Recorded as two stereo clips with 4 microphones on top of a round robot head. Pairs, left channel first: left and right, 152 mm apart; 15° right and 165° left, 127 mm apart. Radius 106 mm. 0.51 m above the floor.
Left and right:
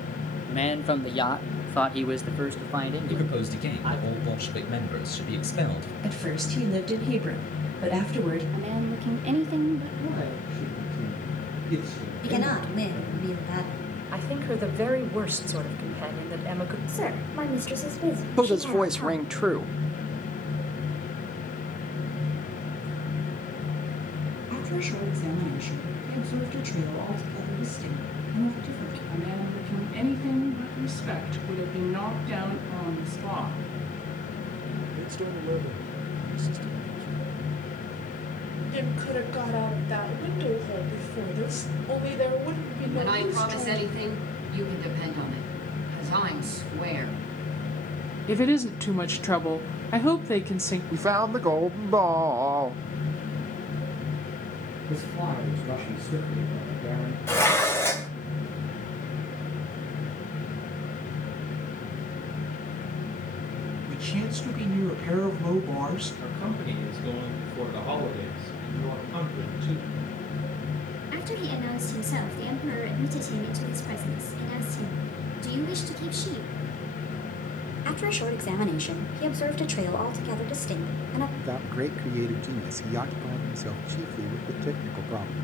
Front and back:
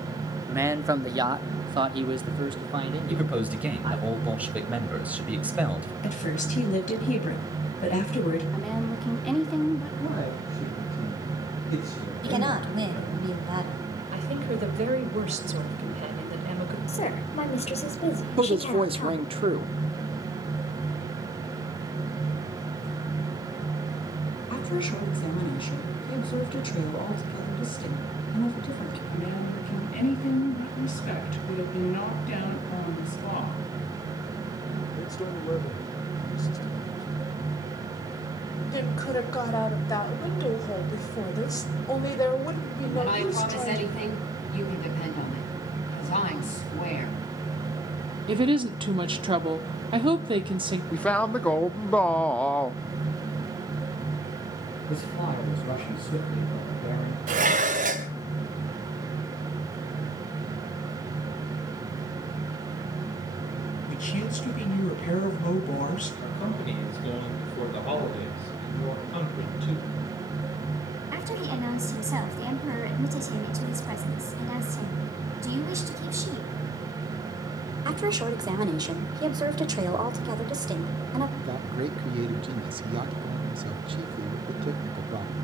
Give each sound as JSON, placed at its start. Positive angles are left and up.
{"t": 0.5, "sound": "a man speaking", "azimuth_deg": 100, "distance_m": 1.1}
{"t": 3.1, "sound": "a man speaking", "azimuth_deg": 85, "distance_m": 2.5}
{"t": 6.0, "sound": "a woman speaking", "azimuth_deg": 0, "distance_m": 4.5}
{"t": 8.5, "sound": "a woman speaking", "azimuth_deg": -100, "distance_m": 1.3}
{"t": 10.0, "sound": "a man speaking", "azimuth_deg": 55, "distance_m": 5.5}
{"t": 12.2, "sound": "a woman speaking", "azimuth_deg": 110, "distance_m": 3.0}
{"t": 14.1, "sound": "a woman speaking", "azimuth_deg": -165, "distance_m": 2.5}
{"t": 16.9, "sound": "a woman speaking", "azimuth_deg": 15, "distance_m": 3.0}
{"t": 18.4, "sound": "a woman speaking", "azimuth_deg": -175, "distance_m": 0.9}
{"t": 24.5, "sound": "a woman speaking", "azimuth_deg": 35, "distance_m": 6.0}
{"t": 29.1, "sound": "a woman speaking", "azimuth_deg": 0, "distance_m": 6.0}
{"t": 35.0, "sound": "a man speaking", "azimuth_deg": -75, "distance_m": 1.5}
{"t": 38.7, "sound": "a woman speaking", "azimuth_deg": 45, "distance_m": 3.0}
{"t": 42.9, "sound": "a woman speaking", "azimuth_deg": -60, "distance_m": 5.5}
{"t": 48.3, "sound": "a woman speaking", "azimuth_deg": 155, "distance_m": 1.2}
{"t": 50.9, "sound": "a man speaking", "azimuth_deg": -75, "distance_m": 0.7}
{"t": 54.9, "sound": "a man speaking", "azimuth_deg": 30, "distance_m": 5.0}
{"t": 57.3, "sound": "dishes clattering", "azimuth_deg": 165, "distance_m": 2.0}
{"t": 63.9, "sound": "a man speaking", "azimuth_deg": 5, "distance_m": 4.0}
{"t": 66.2, "sound": "a man speaking", "azimuth_deg": 30, "distance_m": 10.0}
{"t": 71.1, "sound": "a woman speaking", "azimuth_deg": 100, "distance_m": 4.5}
{"t": 77.8, "sound": "a woman speaking", "azimuth_deg": 110, "distance_m": 2.5}
{"t": 81.4, "sound": "a man speaking", "azimuth_deg": -160, "distance_m": 1.0}